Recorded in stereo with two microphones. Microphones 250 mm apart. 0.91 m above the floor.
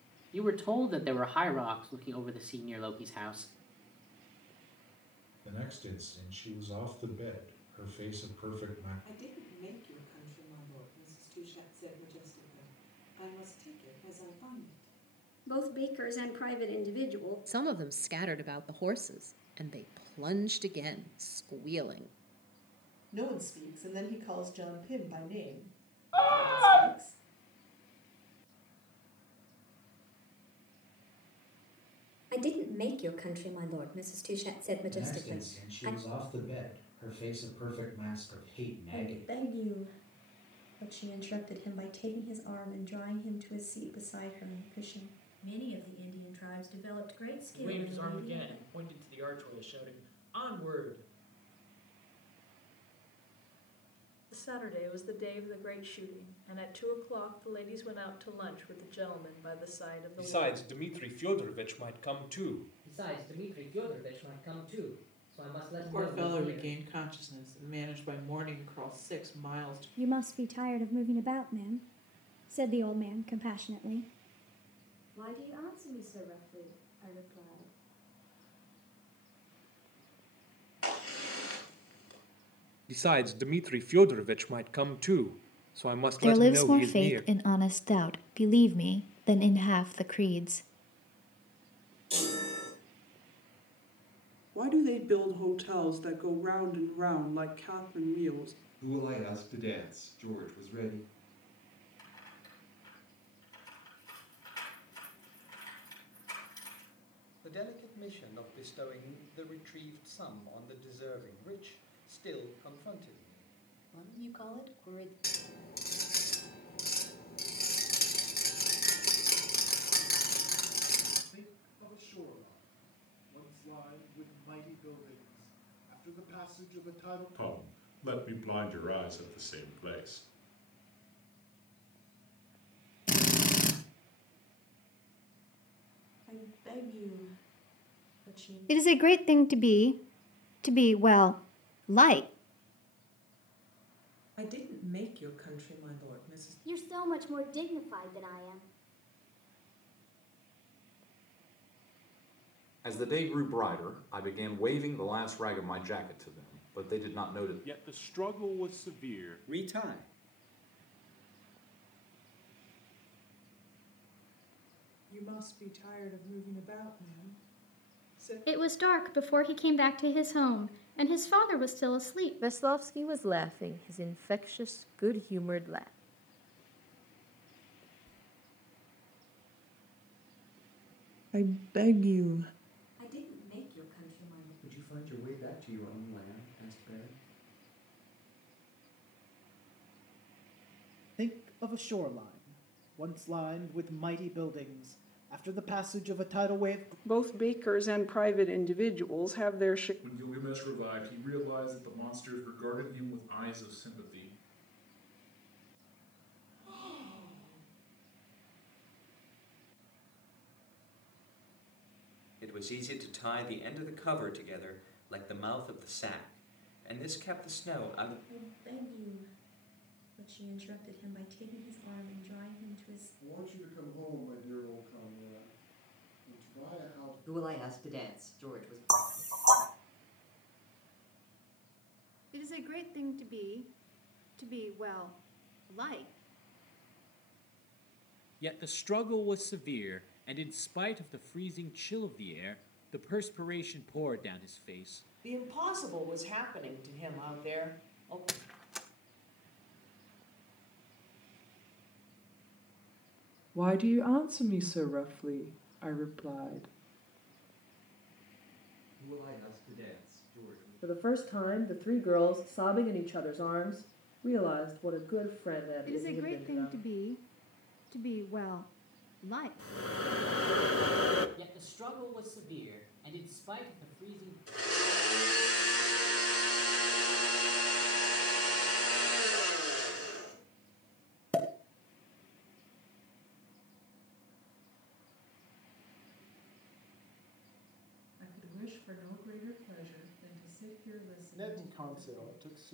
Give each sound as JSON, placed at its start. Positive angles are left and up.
{"t": 0.3, "sound": "a man speaking", "side_deg": -5, "distance_m": 1.7}
{"t": 5.5, "sound": "a man speaking", "side_deg": -25, "distance_m": 9.0}
{"t": 9.1, "sound": "a woman speaking", "side_deg": 25, "distance_m": 9.5}
{"t": 15.5, "sound": "a woman speaking", "side_deg": 60, "distance_m": 2.0}
{"t": 17.5, "sound": "a woman speaking", "side_deg": -40, "distance_m": 0.6}
{"t": 23.1, "sound": "a woman speaking", "side_deg": -35, "distance_m": 6.0}
{"t": 26.1, "sound": "a scream", "side_deg": 15, "distance_m": 5.5}
{"t": 32.3, "sound": "a woman speaking", "side_deg": -40, "distance_m": 3.0}
{"t": 34.9, "sound": "a man speaking", "side_deg": 25, "distance_m": 9.5}
{"t": 38.9, "sound": "a woman speaking", "side_deg": 45, "distance_m": 4.5}
{"t": 45.4, "sound": "a woman speaking", "side_deg": 70, "distance_m": 4.5}
{"t": 47.5, "sound": "a man speaking", "side_deg": -75, "distance_m": 4.0}
{"t": 54.3, "sound": "a woman speaking", "side_deg": 60, "distance_m": 2.0}
{"t": 60.2, "sound": "a man speaking", "side_deg": 35, "distance_m": 2.0}
{"t": 62.9, "sound": "a man speaking", "side_deg": -45, "distance_m": 3.5}
{"t": 65.8, "sound": "a woman speaking", "side_deg": -35, "distance_m": 2.5}
{"t": 70.0, "sound": "a woman speaking", "side_deg": -30, "distance_m": 0.7}
{"t": 75.2, "sound": "a woman speaking", "side_deg": -10, "distance_m": 9.5}
{"t": 80.8, "sound": "a crack", "side_deg": 70, "distance_m": 5.5}
{"t": 82.9, "sound": "a man speaking", "side_deg": -40, "distance_m": 0.6}
{"t": 86.2, "sound": "a woman speaking", "side_deg": 30, "distance_m": 0.7}
{"t": 92.1, "sound": "a chime", "side_deg": -25, "distance_m": 8.5}
{"t": 94.5, "sound": "a woman speaking", "side_deg": -60, "distance_m": 2.0}
{"t": 98.8, "sound": "a woman speaking", "side_deg": 50, "distance_m": 6.5}
{"t": 102.0, "sound": "keys jangling", "side_deg": 15, "distance_m": 9.0}
{"t": 107.4, "sound": "a man speaking", "side_deg": 55, "distance_m": 2.5}
{"t": 113.9, "sound": "a woman speaking", "side_deg": 30, "distance_m": 3.0}
{"t": 115.2, "sound": "a clink", "side_deg": 40, "distance_m": 1.3}
{"t": 121.3, "sound": "a man speaking", "side_deg": 50, "distance_m": 9.0}
{"t": 127.3, "sound": "a man speaking", "side_deg": 75, "distance_m": 4.0}
{"t": 133.1, "sound": "a drill", "side_deg": 35, "distance_m": 1.1}
{"t": 136.3, "sound": "a woman speaking", "side_deg": 0, "distance_m": 4.5}
{"t": 138.7, "sound": "a woman speaking", "side_deg": 30, "distance_m": 0.5}
{"t": 144.4, "sound": "a woman speaking", "side_deg": -55, "distance_m": 4.5}
{"t": 146.7, "sound": "a woman speaking", "side_deg": -20, "distance_m": 2.5}
{"t": 152.8, "sound": "a man speaking", "side_deg": 15, "distance_m": 3.0}
{"t": 157.6, "sound": "a man speaking", "side_deg": 5, "distance_m": 0.8}
{"t": 159.5, "sound": "a man speaking", "side_deg": -55, "distance_m": 1.6}
{"t": 165.1, "sound": "a woman speaking", "side_deg": 40, "distance_m": 3.0}
{"t": 168.5, "sound": "a woman speaking", "side_deg": 50, "distance_m": 1.0}
{"t": 172.4, "sound": "a woman speaking", "side_deg": -10, "distance_m": 0.6}
{"t": 178.1, "sound": "a whoosh", "side_deg": -50, "distance_m": 0.9}
{"t": 181.3, "sound": "a woman speaking", "side_deg": -35, "distance_m": 0.7}
{"t": 183.0, "sound": "a woman speaking", "side_deg": 85, "distance_m": 7.5}
{"t": 184.6, "sound": "a man speaking", "side_deg": 60, "distance_m": 5.0}
{"t": 191.2, "sound": "a man speaking", "side_deg": -30, "distance_m": 0.9}
{"t": 197.1, "sound": "a woman speaking", "side_deg": 5, "distance_m": 0.9}
{"t": 200.0, "sound": "a man speaking", "side_deg": -65, "distance_m": 7.0}
{"t": 206.5, "sound": "a gasp", "side_deg": -20, "distance_m": 6.5}
{"t": 212.4, "sound": "a man speaking", "side_deg": 55, "distance_m": 3.0}
{"t": 218.3, "sound": "a woman speaking", "side_deg": -45, "distance_m": 7.0}
{"t": 223.2, "sound": "a man speaking", "side_deg": 60, "distance_m": 9.5}
{"t": 227.3, "sound": "a woman speaking", "side_deg": 0, "distance_m": 9.0}
{"t": 228.9, "sound": "knocking", "side_deg": -70, "distance_m": 1.6}
{"t": 232.3, "sound": "a woman speaking", "side_deg": -50, "distance_m": 1.4}
{"t": 238.4, "sound": "a man speaking", "side_deg": 45, "distance_m": 0.7}
{"t": 245.2, "sound": "a woman speaking", "side_deg": -30, "distance_m": 4.0}
{"t": 248.3, "sound": "a squeak", "side_deg": 0, "distance_m": 1.0}
{"t": 253.6, "sound": "a woman speaking", "side_deg": -5, "distance_m": 1.3}
{"t": 259.0, "sound": "a woman speaking", "side_deg": -80, "distance_m": 5.0}
{"t": 260.8, "sound": "a woman speaking", "side_deg": 35, "distance_m": 1.2}
{"t": 265.9, "sound": "a woman speaking", "side_deg": 45, "distance_m": 0.6}
{"t": 269.6, "sound": "breathing", "side_deg": 65, "distance_m": 1.0}
{"t": 271.4, "sound": "a man speaking", "side_deg": -15, "distance_m": 3.5}
{"t": 274.5, "sound": "a blender", "side_deg": -70, "distance_m": 7.5}
{"t": 281.3, "sound": "a pop", "side_deg": 5, "distance_m": 1.7}
{"t": 288.2, "sound": "a woman speaking", "side_deg": -75, "distance_m": 6.0}
{"t": 291.3, "sound": "a man speaking", "side_deg": -20, "distance_m": 5.0}